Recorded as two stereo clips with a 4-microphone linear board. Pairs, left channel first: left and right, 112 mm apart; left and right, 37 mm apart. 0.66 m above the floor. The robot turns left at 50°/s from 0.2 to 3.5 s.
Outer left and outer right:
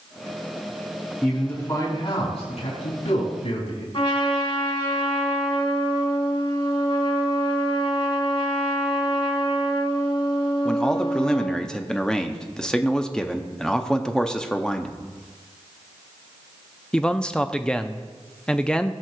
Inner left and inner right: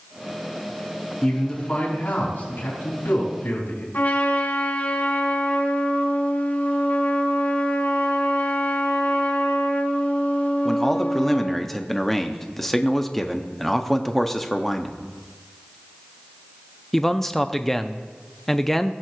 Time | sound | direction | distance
1.2 | a man speaking | straight behind | 4 m
3.9 | a trumpet | 55° left (ahead or behind) | 2.5 m
10.7 | a man speaking | 5° left (ahead or behind) | 0.8 m
16.9 | a man speaking | 10° left (ahead or behind) | 0.5 m